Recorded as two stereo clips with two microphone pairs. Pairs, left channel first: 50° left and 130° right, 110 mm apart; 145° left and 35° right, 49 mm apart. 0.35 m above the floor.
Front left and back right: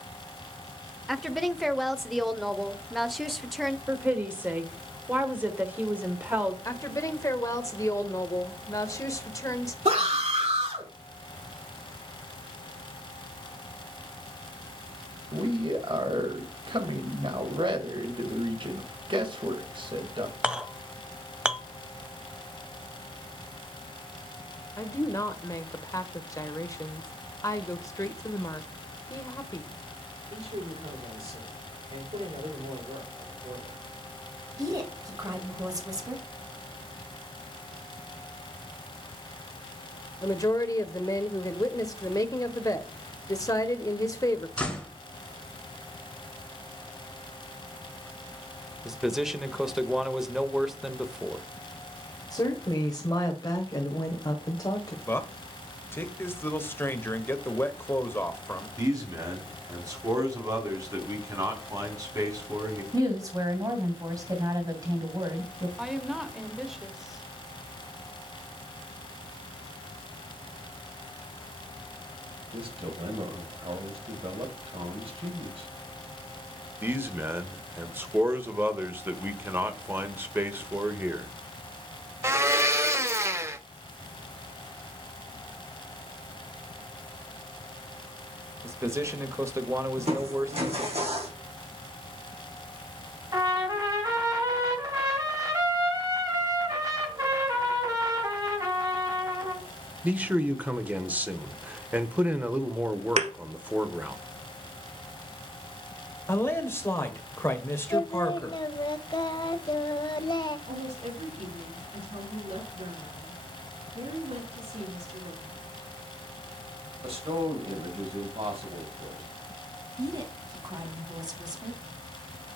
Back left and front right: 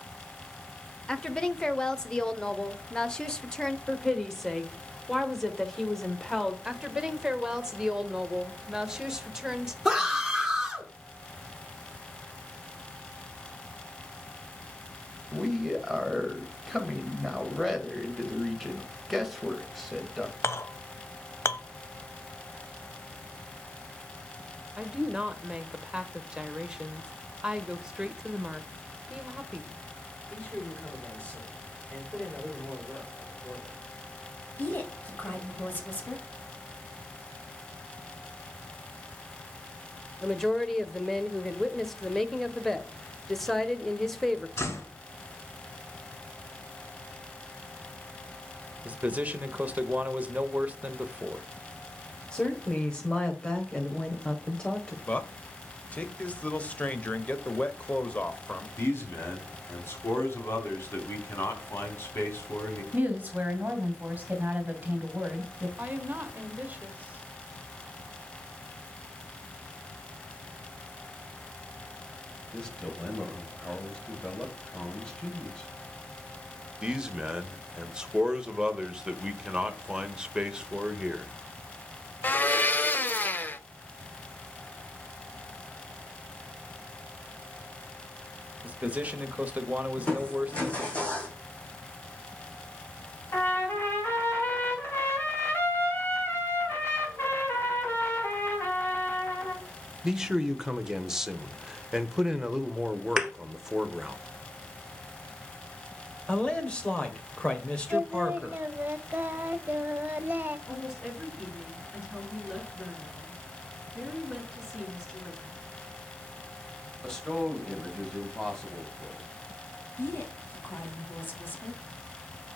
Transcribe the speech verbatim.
After bidding farewell to the old noble, Malchus returned. For pity's sake, why was it that he was impelled? After bidding farewell to the old noble, Malchus returned. We are coming now rather into the region of guesswork, said Doctor. I do not make a passive gyrations. I go straight to the mark. Be happy. Each of you come again soon, and put in a little more work on the border. Eat it, he cried in a hoarse whisper. The majority of the men who had witnessed the making of the bet decided in his favor. His position in Costaguana was no worse than before. Certainly, he smiled back and went up and talked to him. Buck, take this little stranger and get the wet clothes off from these men and scores of others that we cannot find space for here. News where a northern force could not have obtained a word. I am not ambitious. This dilemma of ours developed Tom's genius. These men and scores of others that we cannot find space for here. His position in Costaguana was no worse than this. Be sure you come again soon, and put in a little more work on the foreground. A landslide, cried Mister Parker. Almost every evening until we left Birmingham. There we went to see Mister River. A stone image is impossible for us. Eat it, he cried in a hoarse whisper.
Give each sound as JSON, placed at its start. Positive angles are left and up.
{"t": 1.1, "sound": "a woman speaking", "azimuth_deg": 150, "distance_m": 0.8}
{"t": 3.9, "sound": "a woman speaking", "azimuth_deg": -155, "distance_m": 1.4}
{"t": 6.7, "sound": "a woman speaking", "azimuth_deg": 35, "distance_m": 1.2}
{"t": 9.8, "sound": "a scream", "azimuth_deg": -120, "distance_m": 3.5}
{"t": 15.3, "sound": "a man speaking", "azimuth_deg": -130, "distance_m": 1.8}
{"t": 20.4, "sound": "a clink", "azimuth_deg": 150, "distance_m": 1.0}
{"t": 24.8, "sound": "a woman speaking", "azimuth_deg": 25, "distance_m": 0.9}
{"t": 30.3, "sound": "a man speaking", "azimuth_deg": -150, "distance_m": 6.0}
{"t": 34.6, "sound": "a woman speaking", "azimuth_deg": 180, "distance_m": 2.0}
{"t": 40.2, "sound": "a woman speaking", "azimuth_deg": 70, "distance_m": 1.0}
{"t": 44.6, "sound": "a door slam", "azimuth_deg": 125, "distance_m": 3.0}
{"t": 48.8, "sound": "a man speaking", "azimuth_deg": -55, "distance_m": 0.9}
{"t": 52.3, "sound": "a woman speaking", "azimuth_deg": 85, "distance_m": 1.5}
{"t": 55.0, "sound": "a man speaking", "azimuth_deg": 110, "distance_m": 1.1}
{"t": 58.8, "sound": "a man speaking", "azimuth_deg": 170, "distance_m": 3.5}
{"t": 62.9, "sound": "a woman speaking", "azimuth_deg": -90, "distance_m": 2.0}
{"t": 65.8, "sound": "a woman speaking", "azimuth_deg": -50, "distance_m": 1.3}
{"t": 72.5, "sound": "a man speaking", "azimuth_deg": -145, "distance_m": 2.5}
{"t": 76.8, "sound": "a man speaking", "azimuth_deg": -95, "distance_m": 1.2}
{"t": 82.2, "sound": "a blender", "azimuth_deg": 175, "distance_m": 0.6}
{"t": 88.6, "sound": "a man speaking", "azimuth_deg": -80, "distance_m": 1.2}
{"t": 90.0, "sound": "crushing", "azimuth_deg": -155, "distance_m": 3.5}
{"t": 93.3, "sound": "a trumpet", "azimuth_deg": 175, "distance_m": 3.0}
{"t": 100.0, "sound": "a man speaking", "azimuth_deg": -105, "distance_m": 0.9}
{"t": 103.2, "sound": "a thud", "azimuth_deg": -115, "distance_m": 1.4}
{"t": 106.3, "sound": "a man speaking", "azimuth_deg": 100, "distance_m": 1.8}
{"t": 107.9, "sound": "singing", "azimuth_deg": 5, "distance_m": 0.7}
{"t": 110.7, "sound": "a woman speaking", "azimuth_deg": -130, "distance_m": 5.5}
{"t": 117.0, "sound": "a man speaking", "azimuth_deg": -140, "distance_m": 2.5}
{"t": 120.0, "sound": "a woman speaking", "azimuth_deg": 180, "distance_m": 2.0}